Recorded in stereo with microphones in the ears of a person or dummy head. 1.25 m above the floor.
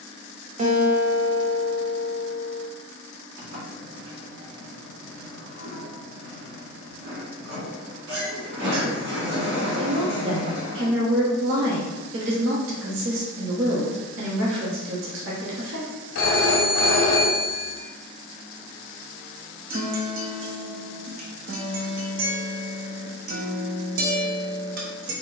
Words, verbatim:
And what, then, can your rule imply, if it is not to consist in the will, and in reference to its expected effect?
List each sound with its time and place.
0.6 s a guitar: 35° right (ahead or behind), 0.7 m
3.4 s a sliding door: 75° right (ahead or behind), 1.9 m
9.8 s a woman speaking: 65° right (ahead or behind), 1.0 m
16.1 s a phone ringing: 80° left, 1.4 m
19.7 s a guitar: 55° right (ahead or behind), 0.8 m